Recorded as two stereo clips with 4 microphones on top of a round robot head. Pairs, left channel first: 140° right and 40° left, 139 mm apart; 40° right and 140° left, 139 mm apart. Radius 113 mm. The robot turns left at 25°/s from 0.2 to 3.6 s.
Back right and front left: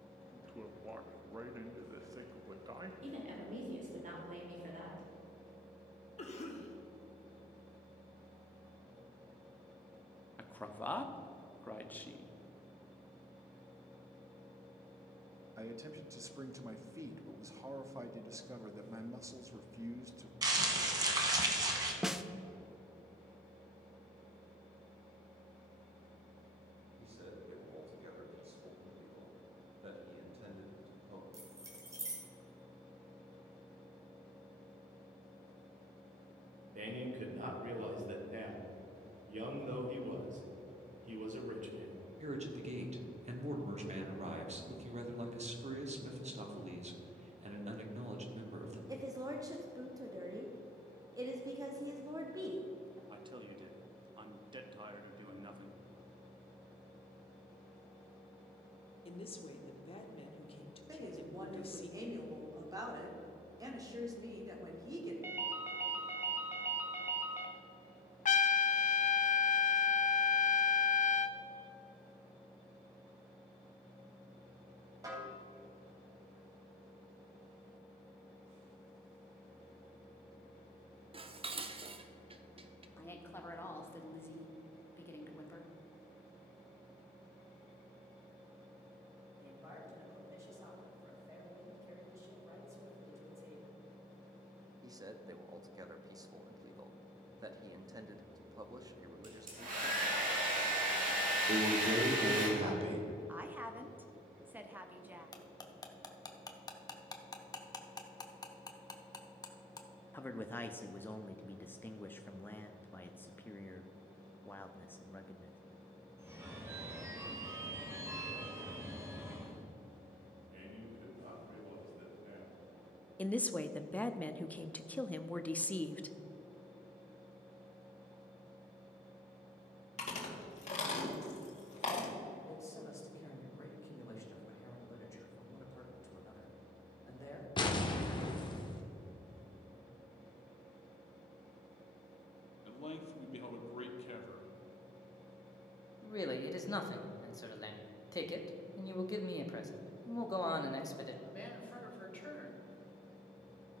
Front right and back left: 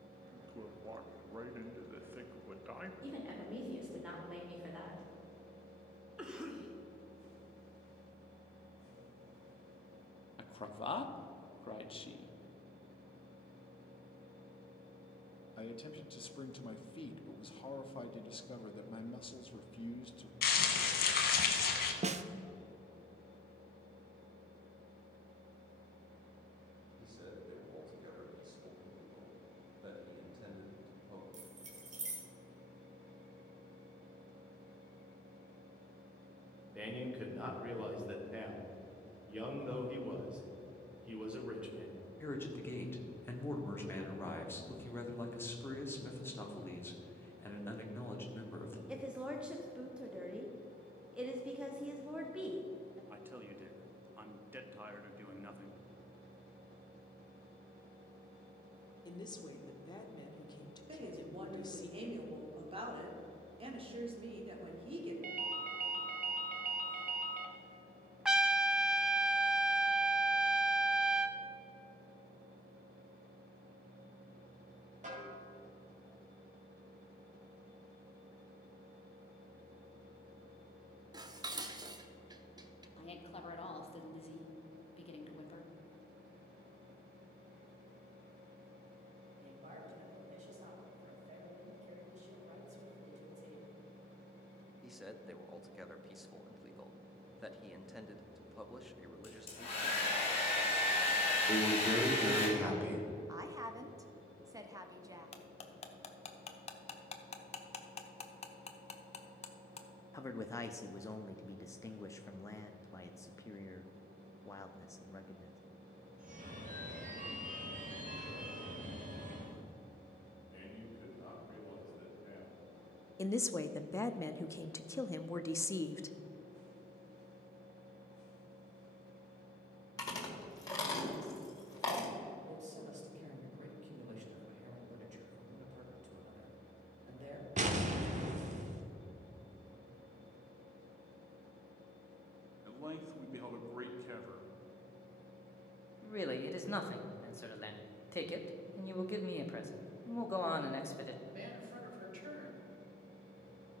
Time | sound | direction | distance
0.2 | a man speaking | 125° left | 0.7 m
3.0 | a woman speaking | 70° left | 1.8 m
6.2 | a cough | 135° right | 1.6 m
10.4 | a man speaking | 65° right | 0.9 m
15.6 | a man speaking | 15° right | 0.9 m
20.4 | crumpling | 25° right | 1.1 m
22.0 | a snare drum | 125° left | 0.6 m
27.0 | a man speaking | 85° left | 2.5 m
31.3 | keys jangling | 110° left | 1.8 m
36.8 | a man speaking | 60° left | 2 m
42.2 | a man speaking | 30° left | 1.7 m
48.9 | a woman speaking | 65° left | 1.2 m
53.1 | a man speaking | 70° left | 0.9 m
59.0 | a woman speaking | 95° right | 1.3 m
60.9 | a woman speaking | 100° left | 2 m
65.2 | a ringtone | 115° left | 1.0 m
68.2 | a trumpet | 135° right | 0.7 m
75.0 | a snare drum | 105° left | 2.5 m
81.1 | dishes clattering | 85° left | 0.8 m
83.0 | a woman speaking | 70° right | 1.5 m
89.4 | a man speaking | 110° left | 3.5 m
94.8 | a man speaking | 55° left | 0.9 m
99.2 | a hair dryer | 10° left | 2.5 m
101.5 | a man speaking | 65° left | 1.8 m
103.3 | a woman speaking | 105° left | 1.0 m
105.3 | cutlery clinking | 80° right | 0.9 m
110.1 | a man speaking | 80° right | 0.6 m
116.2 | a phone ringing | 115° left | 1.5 m
120.5 | a man speaking | 20° left | 3.5 m
123.2 | a woman speaking | 75° right | 0.7 m
130.0 | chewing | 105° right | 1.9 m
132.4 | a man speaking | 155° left | 2 m
137.6 | an explosion | 165° left | 1.1 m
142.7 | a man speaking | 155° right | 1.3 m
146.0 | a man speaking | 100° right | 1.0 m
151.2 | a woman speaking | 140° left | 2.5 m